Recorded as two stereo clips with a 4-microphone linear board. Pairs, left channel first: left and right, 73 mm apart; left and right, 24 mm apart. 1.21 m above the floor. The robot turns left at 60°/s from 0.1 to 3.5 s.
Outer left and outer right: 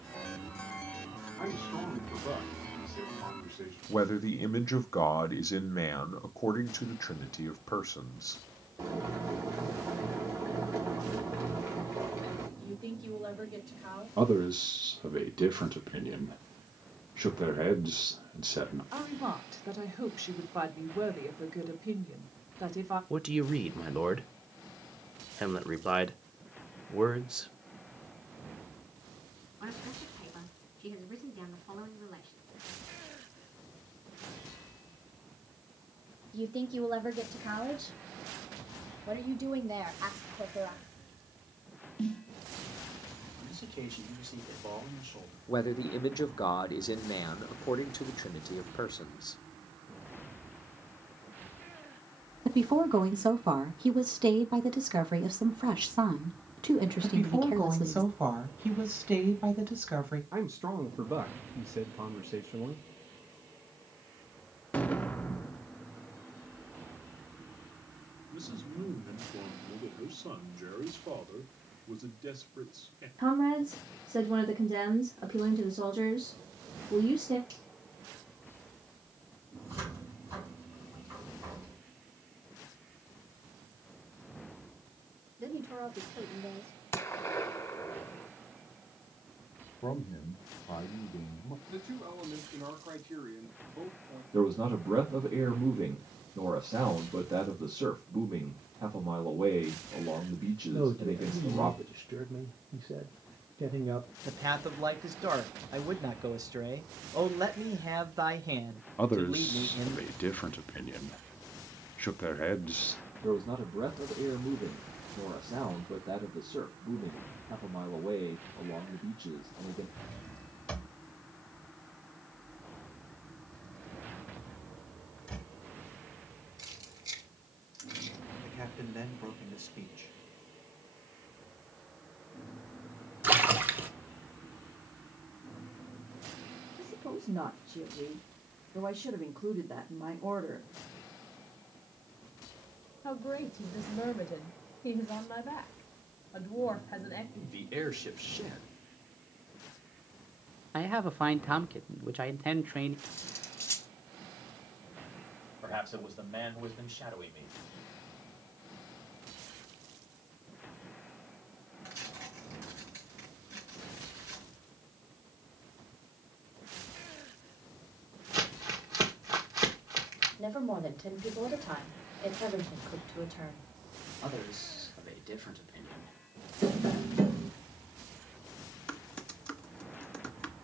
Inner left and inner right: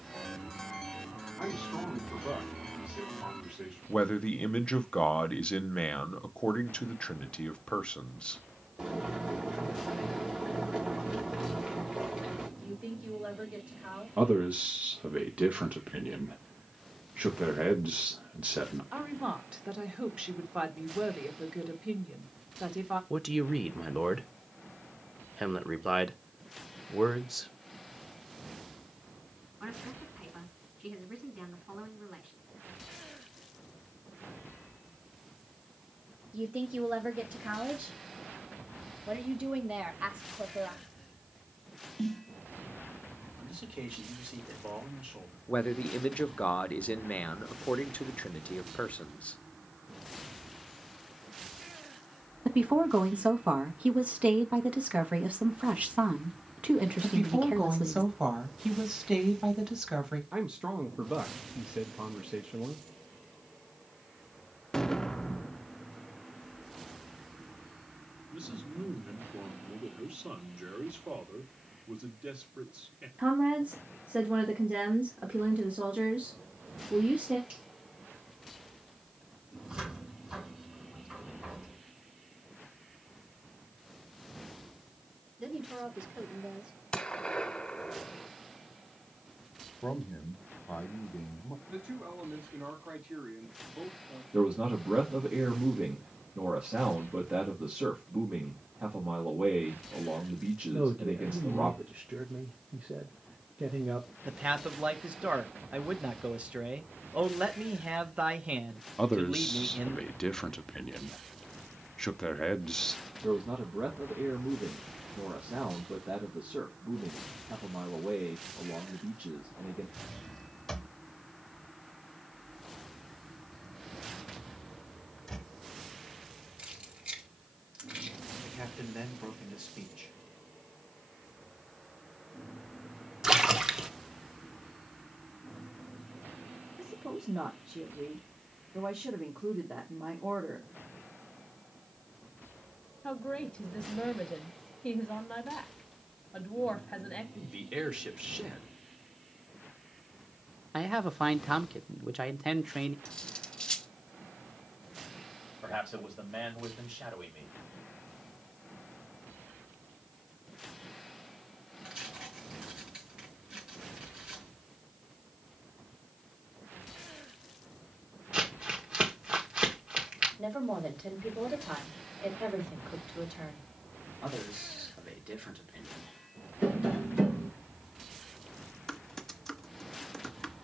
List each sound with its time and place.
1.4 s a man speaking: 10° right, 2.5 m; by 3.8 s 140° right, 2.5 m
3.9 s a man speaking: 50° left (ahead or behind), 0.6 m
8.8 s boiling: 40° right (ahead or behind), 3 m
12.6 s a woman speaking: 60° right (ahead or behind), 4.5 m
14.2 s a man speaking: 80° right, 1.2 m
18.9 s a woman speaking: 50° right (ahead or behind), 1.3 m
23.1 s a man speaking: 10° right (ahead or behind), 0.7 m
29.6 s a woman speaking: 70° right (ahead or behind), 5 m
36.3 s a woman speaking: 75° right (ahead or behind), 2.5 m
39.1 s a woman speaking: 55° right (ahead or behind), 1.3 m
42.0 s a snare drum: 15° left (ahead or behind), 0.5 m
43.4 s a man speaking: 80° right, 3 m
45.5 s a man speaking: 70° left (ahead or behind), 0.5 m
52.5 s a woman speaking: 90° right, 1.2 m
57.0 s a woman speaking: 25° right (ahead or behind), 1.8 m
60.3 s a man speaking: 45° right (ahead or behind), 0.7 m
64.7 s an explosion: 20° left (ahead or behind), 0.6 m
68.3 s a man speaking: 65° right (ahead or behind), 2.5 m
73.2 s a woman speaking: 85° right, 1.8 m
77.5 s a finger snap: 65° right (ahead or behind), 4 m
79.5 s a cupboard door: 40° right (ahead or behind), 5 m
85.4 s a woman speaking: 35° right (ahead or behind), 1.4 m
86.9 s a gunshot: 35° left (ahead or behind), 1.1 m
89.8 s a man speaking: 80° left, 0.8 m
91.7 s a man speaking: 75° right (ahead or behind), 3 m
94.3 s a man speaking: 80° right, 1.7 m
100.7 s a man speaking: 70° right (ahead or behind), 0.9 m
104.2 s a man speaking: 55° right (ahead or behind), 1.0 m
109.0 s a man speaking: 20° left (ahead or behind), 0.5 m
113.2 s a man speaking: 80° right, 1.3 m
120.0 s a drawer: 10° left (ahead or behind), 1.1 m
126.6 s keys jangling: 60° right (ahead or behind), 1.6 m
128.4 s a man speaking: 35° right (ahead or behind), 1.4 m
133.2 s a splash: 25° right (ahead or behind), 0.8 m
136.8 s a woman speaking: 55° right (ahead or behind), 1.3 m
143.0 s a woman speaking: 45° left (ahead or behind), 0.7 m
147.3 s a man speaking: 60° right (ahead or behind), 1.7 m
150.7 s a man speaking: 25° right (ahead or behind), 0.7 m
153.1 s cutlery clinking: 35° left (ahead or behind), 0.7 m
155.6 s a man speaking: 50° right (ahead or behind), 5 m
161.8 s tearing paper: 40° right (ahead or behind), 4.5 m
168.3 s crumpling: 55° right (ahead or behind), 1.9 m
170.4 s a woman speaking: 55° right (ahead or behind), 4.5 m
174.2 s a man speaking: 70° right (ahead or behind), 2.5 m
176.6 s tapping: 50° right (ahead or behind), 4 m
178.9 s typing on a keyboard: 15° left (ahead or behind), 0.9 m